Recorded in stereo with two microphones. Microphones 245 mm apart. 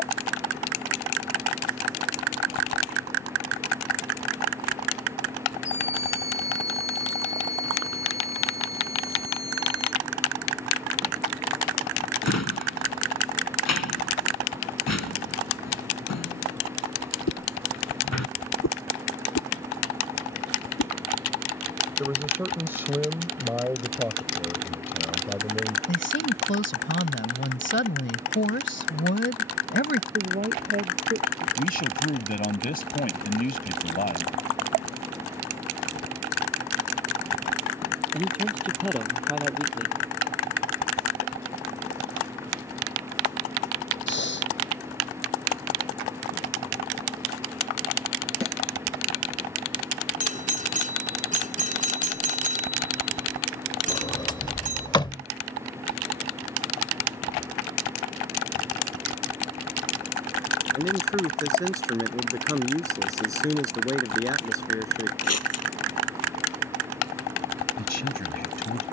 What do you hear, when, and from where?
5.7 s a scream: 80° left
12.2 s a drawer: 80° left
17.3 s a whoosh: 85° left
22.0 s a man speaking: 10° right (ahead or behind)
25.9 s a woman speaking: 45° left (ahead or behind)
30.1 s a woman speaking: 35° right (ahead or behind)
31.6 s a man speaking: 35° left (ahead or behind)
38.1 s a man speaking: 5° right (ahead or behind)
44.1 s breathing: 45° left (ahead or behind)
48.4 s a snare drum: 15° right (ahead or behind)
50.2 s a doorbell: 30° right (ahead or behind)
53.9 s a sliding door: 15° left (ahead or behind)
60.7 s a man speaking: 10° right (ahead or behind)
65.2 s crumpling: 70° left (ahead or behind)
67.8 s a woman speaking: 40° left (ahead or behind)